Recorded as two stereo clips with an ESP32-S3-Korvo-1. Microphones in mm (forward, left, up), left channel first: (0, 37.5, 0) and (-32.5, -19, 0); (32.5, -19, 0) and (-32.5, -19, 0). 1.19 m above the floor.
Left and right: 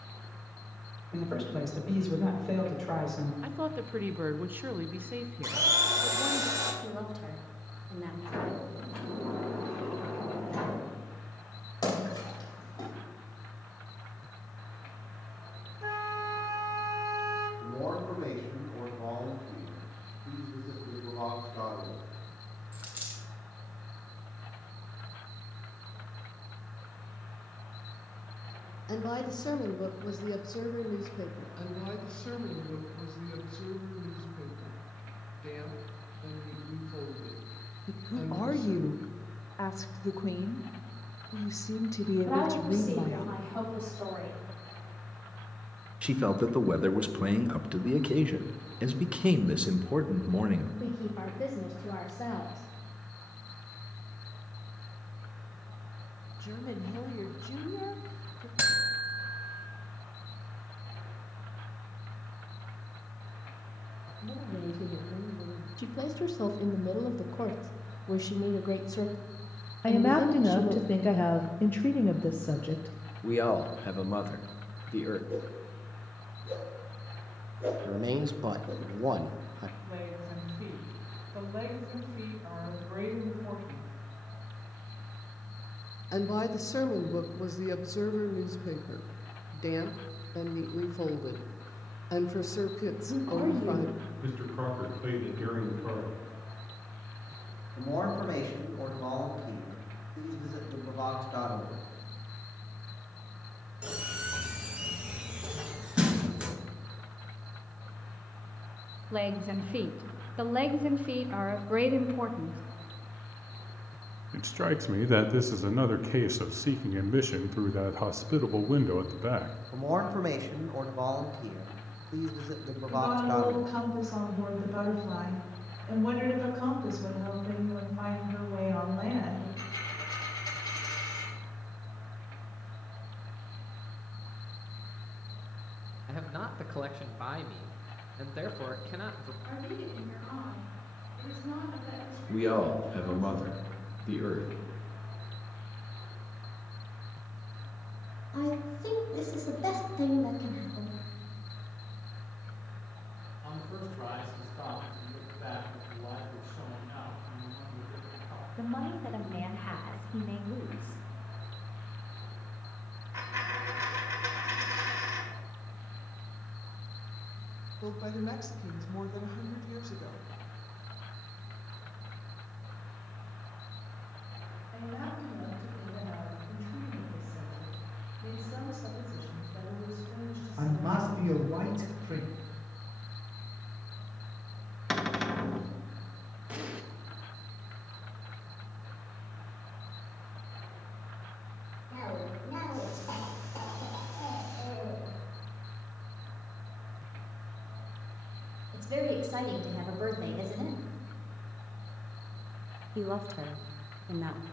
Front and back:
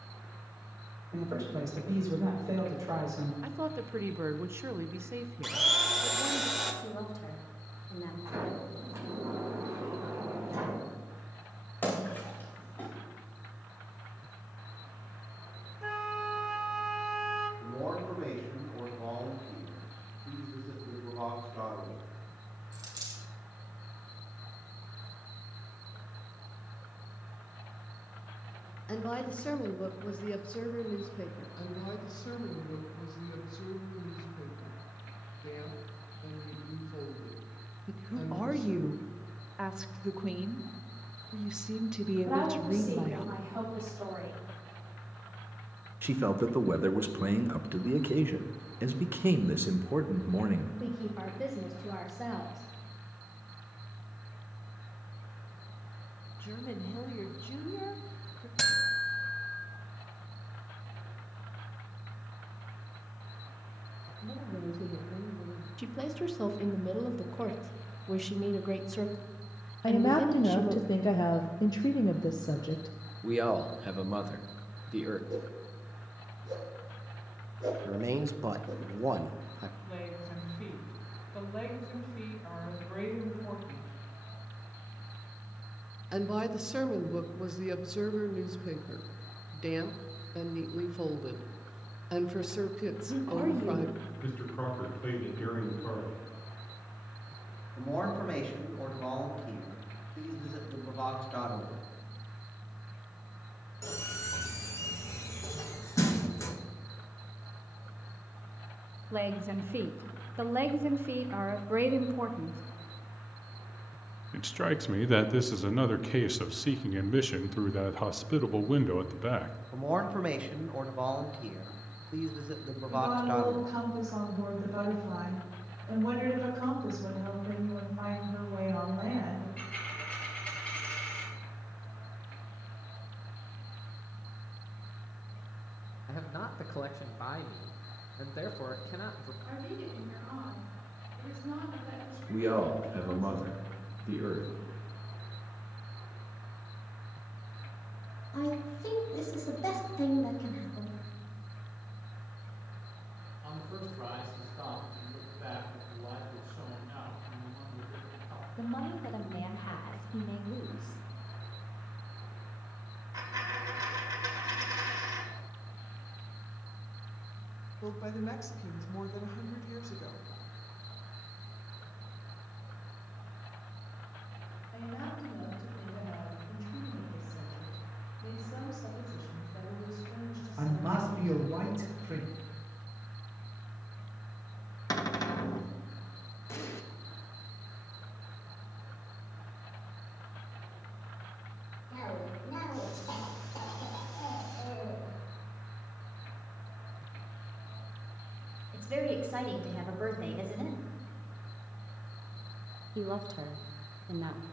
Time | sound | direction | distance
1.1 | a man speaking | 145° left | 4.5 m
3.4 | a woman speaking | 165° right | 0.6 m
5.4 | a blender | 90° right | 1.7 m
6.8 | a woman speaking | 40° right | 2.0 m
8.2 | a sliding door | 135° left | 6 m
11.8 | a splash | 60° left | 5 m
15.8 | a flute | 100° right | 0.9 m
17.6 | a man speaking | 100° left | 3.5 m
22.7 | a dropped coin | straight behind | 2 m
28.9 | a woman speaking | 70° left | 0.7 m
31.6 | a woman speaking | 15° right | 1.7 m
37.9 | a woman speaking | 100° left | 0.7 m
42.2 | a woman speaking | 120° left | 5 m
46.0 | a man speaking | straight behind | 0.7 m
50.8 | a woman speaking | 95° left | 1.0 m
56.4 | a woman speaking | 45° left | 0.9 m
58.6 | a buzzer | 75° right | 1.2 m
64.2 | a woman speaking | 95° left | 1.0 m
65.8 | a woman speaking | 90° left | 0.8 m
69.8 | a woman speaking | straight ahead | 0.5 m
73.2 | a man speaking | 105° left | 0.7 m
75.3 | a whoosh | straight behind | 5 m
77.8 | a man speaking | 135° right | 0.6 m
79.9 | a woman speaking | 75° right | 2.5 m
86.1 | a woman speaking | 100° left | 0.7 m
92.9 | a woman speaking | 135° right | 1.8 m
94.2 | a man speaking | 60° right | 3 m
97.8 | a man speaking | 75° left | 2.5 m
103.8 | a squeak | 45° right | 0.9 m
109.1 | a woman speaking | 170° right | 0.5 m
114.3 | a man speaking | 95° right | 0.5 m
119.7 | a man speaking | 110° right | 0.8 m
122.9 | a woman speaking | 155° left | 5 m
129.6 | a dropped coin | 70° left | 5.5 m
136.1 | a man speaking | 45° right | 0.6 m
139.4 | a woman speaking | 120° left | 5 m
142.3 | a man speaking | 135° left | 1.2 m
148.3 | a woman speaking | 35° left | 2.5 m
153.4 | a man speaking | 115° left | 6 m
158.6 | a woman speaking | 5° right | 1.2 m
163.1 | a dropped coin | 160° right | 2 m
167.8 | a woman speaking | 40° left | 1.0 m
174.7 | a woman speaking | 5° left | 6 m
180.6 | a man speaking | 135° right | 1.9 m
184.9 | a cupboard door | 25° right | 0.8 m
186.5 | an explosion | 50° right | 0.9 m
191.9 | a cough | 15° left | 3.5 m
198.7 | a woman speaking | 115° right | 1.9 m
202.9 | a woman speaking | 170° right | 0.8 m